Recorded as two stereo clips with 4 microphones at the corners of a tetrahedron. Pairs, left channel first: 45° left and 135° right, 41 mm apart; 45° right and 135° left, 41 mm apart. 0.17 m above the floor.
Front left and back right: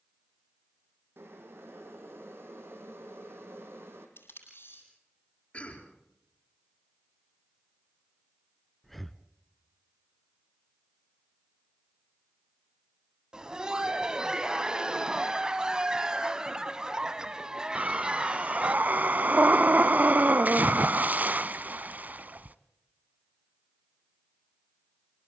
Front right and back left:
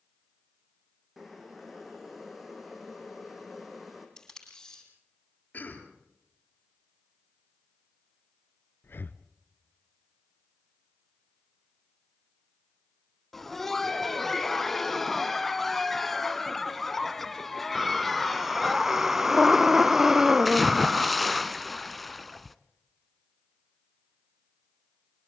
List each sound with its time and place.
1.2 s boiling: 145° right, 3 m
4.2 s tape being pulled: 25° left, 8.5 m
5.5 s a cough: 10° right, 4 m
8.8 s breathing: 45° right, 0.9 m
13.3 s laughter: 120° right, 1.2 m
17.8 s breathing: 150° right, 0.7 m
20.4 s a splash: 135° right, 0.7 m